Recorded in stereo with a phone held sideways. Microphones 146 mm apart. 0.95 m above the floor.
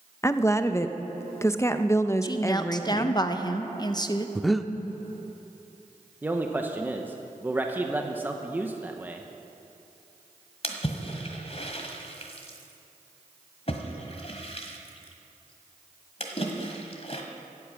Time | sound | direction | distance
0.2 | a woman speaking | 20° left (ahead or behind) | 0.6 m
2.2 | a woman speaking | 30° left (ahead or behind) | 0.7 m
4.3 | breathing | centre (ahead or behind) | 0.5 m
6.2 | a man speaking | 15° right (ahead or behind) | 0.9 m
10.6 | a splash | 45° left (ahead or behind) | 1.5 m